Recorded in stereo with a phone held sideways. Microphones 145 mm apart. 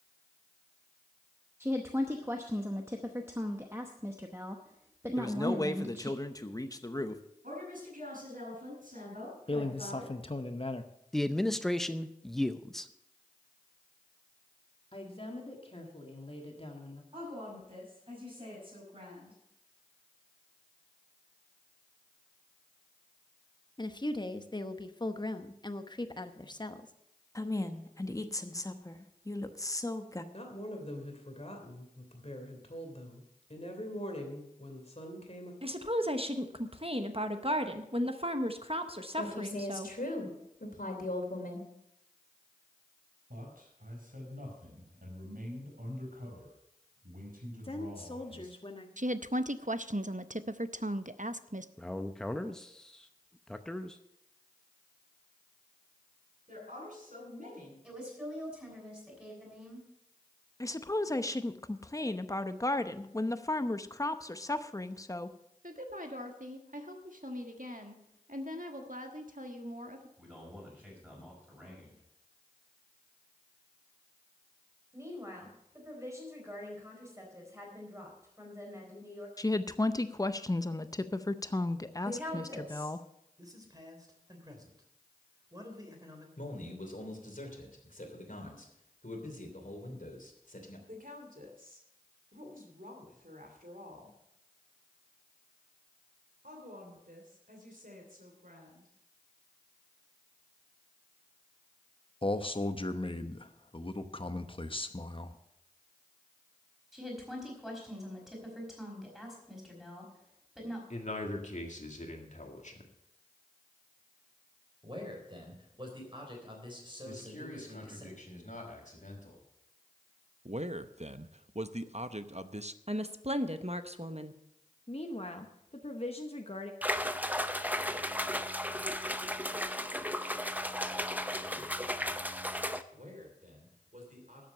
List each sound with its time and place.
1.6 s a woman speaking: 15° right (ahead or behind), 0.9 m
5.2 s a man speaking: 25° left (ahead or behind), 0.8 m
7.4 s a woman speaking: 65° right (ahead or behind), 7 m
9.5 s a man speaking: 40° left (ahead or behind), 0.7 m
11.1 s a man speaking: 5° left (ahead or behind), 0.6 m
14.9 s a woman speaking: 40° left (ahead or behind), 2.0 m
17.1 s a woman speaking: 40° right (ahead or behind), 6 m
23.8 s a woman speaking: 30° left (ahead or behind), 0.9 m
27.4 s a woman speaking: 25° left (ahead or behind), 0.9 m
30.3 s a woman speaking: 45° left (ahead or behind), 2.5 m
35.6 s a woman speaking: 40° right (ahead or behind), 0.9 m
39.2 s a woman speaking: 75° left (ahead or behind), 3 m
43.3 s a man speaking: 80° right, 5 m
47.6 s a woman speaking: 40° left (ahead or behind), 1.5 m
49.0 s a woman speaking: 60° right (ahead or behind), 0.6 m
51.8 s a man speaking: 5° left (ahead or behind), 0.6 m
56.5 s a woman speaking: 65° right (ahead or behind), 7 m
57.8 s a woman speaking: 10° right (ahead or behind), 6.5 m
60.6 s a woman speaking: 25° left (ahead or behind), 0.7 m
65.6 s a woman speaking: 65° right (ahead or behind), 1.7 m
70.2 s a man speaking: 10° right (ahead or behind), 6 m
74.9 s a woman speaking: 20° right (ahead or behind), 4.5 m
79.4 s a woman speaking: 25° left (ahead or behind), 0.6 m
82.0 s a woman speaking: 15° right (ahead or behind), 5.5 m
83.4 s a man speaking: 25° right (ahead or behind), 3 m
86.4 s a man speaking: 65° left (ahead or behind), 3 m
90.9 s a woman speaking: 70° right (ahead or behind), 2.5 m
96.4 s a woman speaking: 75° right (ahead or behind), 3 m
102.2 s a man speaking: 40° left (ahead or behind), 0.9 m
106.9 s a woman speaking: centre (ahead or behind), 4.5 m
110.9 s a man speaking: 55° left (ahead or behind), 2 m
114.8 s a man speaking: 35° right (ahead or behind), 4 m
117.0 s a man speaking: 60° left (ahead or behind), 4 m
120.5 s a man speaking: 50° right (ahead or behind), 0.6 m
122.9 s a woman speaking: 45° right (ahead or behind), 0.8 m
124.9 s a woman speaking: 45° left (ahead or behind), 1.0 m
126.8 s a splash: 10° right (ahead or behind), 0.5 m
132.9 s a man speaking: 60° right (ahead or behind), 4 m